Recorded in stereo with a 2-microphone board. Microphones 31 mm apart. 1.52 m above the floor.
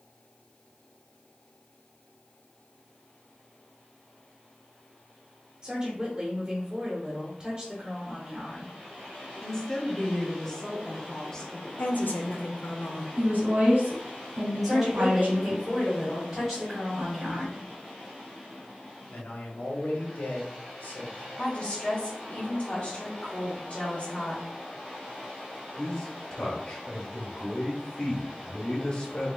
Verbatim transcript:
Sergeant Whitley, moving forward a little, touched the colonel on the arm. Instead of being able to assault the cops, Pansy said nothing for a moment. He was always... And Sergeant Whitley, moving forward a little, touched the colonel on the arm. Then I am already dead, sir. My distress even touched her cold, jealous heart. His touch and the great feet made us better.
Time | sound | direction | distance
5.6 | a woman speaking | 25° right (ahead or behind) | 0.8 m
9.4 | a woman speaking | 15° left (ahead or behind) | 0.8 m
11.8 | a woman speaking | 70° left (ahead or behind) | 0.6 m
13.2 | a woman speaking | 75° right (ahead or behind) | 1.9 m
14.6 | a woman speaking | 10° right (ahead or behind) | 1.6 m
19.1 | a man speaking | 70° left (ahead or behind) | 1.0 m
21.4 | a woman speaking | 40° left (ahead or behind) | 1.2 m
25.8 | a man speaking | 40° left (ahead or behind) | 1.1 m